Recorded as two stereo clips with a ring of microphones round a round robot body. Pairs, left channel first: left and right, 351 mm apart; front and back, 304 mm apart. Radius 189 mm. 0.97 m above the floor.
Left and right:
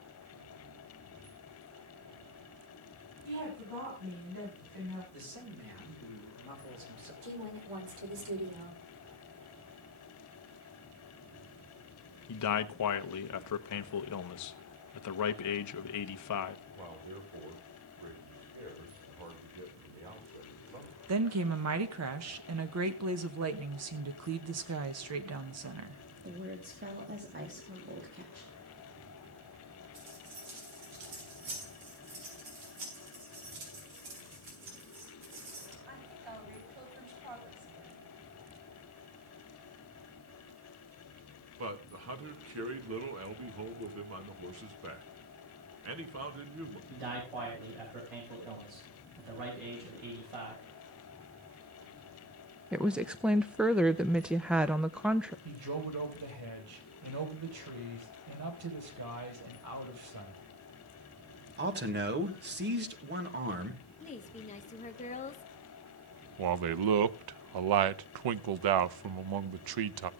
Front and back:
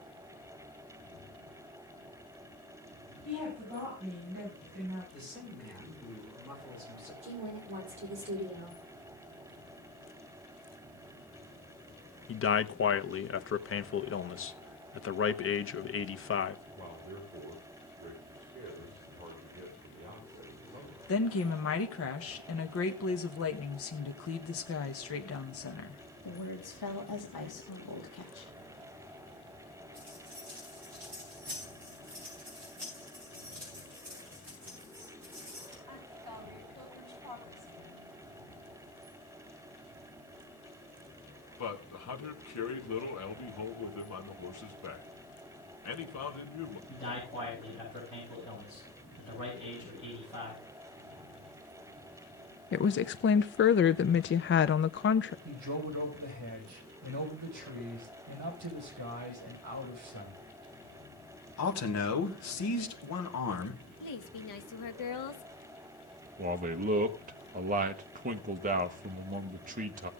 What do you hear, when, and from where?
3.2 s a woman speaking: 115° right, 6.5 m
5.1 s a man speaking: 85° right, 5.5 m
7.2 s a woman speaking: 110° right, 4.5 m
12.3 s a man speaking: 50° left, 1.0 m
16.8 s a man speaking: 105° right, 3.5 m
21.1 s a woman speaking: 45° right, 0.9 m
26.2 s a woman speaking: 30° right, 2.5 m
29.9 s keys jangling: 85° right, 5.5 m
35.9 s a woman speaking: 75° right, 8.5 m
41.6 s a man speaking: 40° right, 1.9 m
46.9 s a man speaking: 80° right, 6.5 m
52.7 s a woman speaking: 5° right, 0.5 m
55.5 s a man speaking: 135° right, 5 m
61.6 s a man speaking: 30° right, 1.6 m
64.0 s a woman speaking: 20° left, 1.3 m
66.4 s a man speaking: 115° right, 0.7 m